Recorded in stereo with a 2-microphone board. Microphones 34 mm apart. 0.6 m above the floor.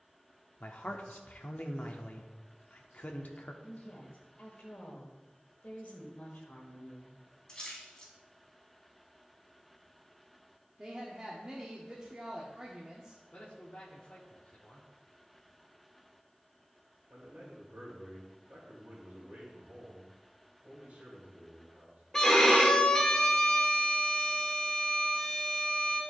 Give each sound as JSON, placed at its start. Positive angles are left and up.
{"t": 0.6, "sound": "a man speaking", "side_deg": 55, "distance_m": 0.9}
{"t": 3.6, "sound": "a woman speaking", "side_deg": 60, "distance_m": 1.8}
{"t": 7.5, "sound": "a splash", "side_deg": 20, "distance_m": 2.5}
{"t": 10.8, "sound": "a woman speaking", "side_deg": -25, "distance_m": 1.0}
{"t": 13.3, "sound": "a man speaking", "side_deg": 50, "distance_m": 1.2}
{"t": 17.1, "sound": "a man speaking", "side_deg": -50, "distance_m": 2.0}
{"t": 22.1, "sound": "a violin", "side_deg": 20, "distance_m": 1.3}